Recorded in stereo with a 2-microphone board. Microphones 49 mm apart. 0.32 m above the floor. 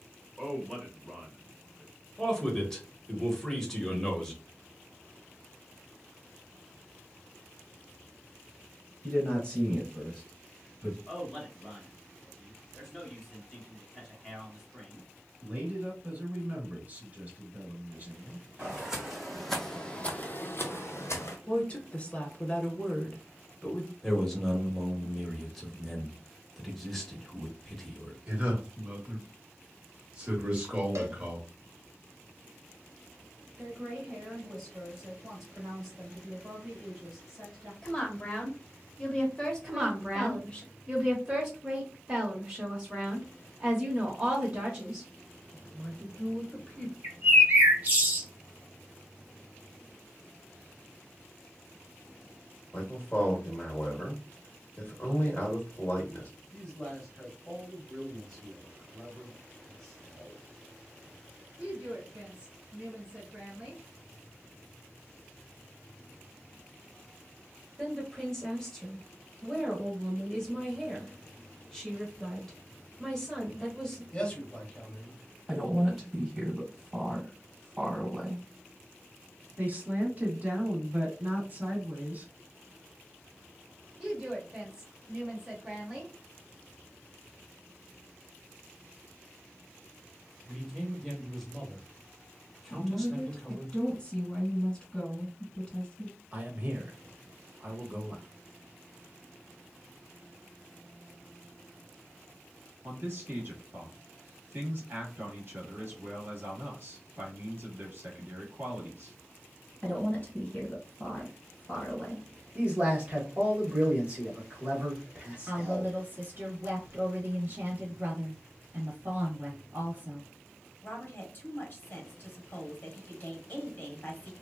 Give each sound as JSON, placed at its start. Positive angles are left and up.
{"t": 0.4, "sound": "a man speaking", "side_deg": 0, "distance_m": 0.8}
{"t": 2.2, "sound": "a man speaking", "side_deg": 10, "distance_m": 0.9}
{"t": 9.0, "sound": "a man speaking", "side_deg": 15, "distance_m": 1.4}
{"t": 11.1, "sound": "a man speaking", "side_deg": -5, "distance_m": 1.2}
{"t": 15.4, "sound": "a man speaking", "side_deg": -35, "distance_m": 1.7}
{"t": 18.6, "sound": "footsteps", "side_deg": -15, "distance_m": 1.1}
{"t": 21.5, "sound": "a woman speaking", "side_deg": 25, "distance_m": 0.9}
{"t": 24.0, "sound": "a man speaking", "side_deg": 5, "distance_m": 0.9}
{"t": 28.3, "sound": "a man speaking", "side_deg": -20, "distance_m": 0.9}
{"t": 30.9, "sound": "a cowbell", "side_deg": -75, "distance_m": 0.7}
{"t": 33.6, "sound": "a woman speaking", "side_deg": -5, "distance_m": 1.6}
{"t": 37.8, "sound": "a woman speaking", "side_deg": 20, "distance_m": 0.9}
{"t": 39.6, "sound": "a woman speaking", "side_deg": -15, "distance_m": 0.9}
{"t": 45.5, "sound": "a woman speaking", "side_deg": 30, "distance_m": 1.0}
{"t": 47.0, "sound": "a bird", "side_deg": -40, "distance_m": 1.0}
{"t": 52.7, "sound": "a man speaking", "side_deg": 30, "distance_m": 1.0}
{"t": 56.5, "sound": "a man speaking", "side_deg": 5, "distance_m": 1.8}
{"t": 61.6, "sound": "a woman speaking", "side_deg": -20, "distance_m": 1.7}
{"t": 67.8, "sound": "a woman speaking", "side_deg": 10, "distance_m": 1.2}
{"t": 74.1, "sound": "a man speaking", "side_deg": 20, "distance_m": 1.2}
{"t": 75.5, "sound": "a woman speaking", "side_deg": -15, "distance_m": 1.7}
{"t": 79.6, "sound": "a woman speaking", "side_deg": -35, "distance_m": 1.3}
{"t": 84.0, "sound": "a woman speaking", "side_deg": -10, "distance_m": 1.1}
{"t": 90.4, "sound": "a man speaking", "side_deg": 5, "distance_m": 1.0}
{"t": 92.7, "sound": "a woman speaking", "side_deg": 15, "distance_m": 1.7}
{"t": 96.3, "sound": "a man speaking", "side_deg": -35, "distance_m": 1.0}
{"t": 102.8, "sound": "a man speaking", "side_deg": -40, "distance_m": 1.3}
{"t": 109.8, "sound": "a woman speaking", "side_deg": 35, "distance_m": 1.7}
{"t": 112.5, "sound": "a man speaking", "side_deg": -25, "distance_m": 1.0}
{"t": 115.5, "sound": "a woman speaking", "side_deg": -40, "distance_m": 1.2}
{"t": 120.8, "sound": "a woman speaking", "side_deg": 40, "distance_m": 1.1}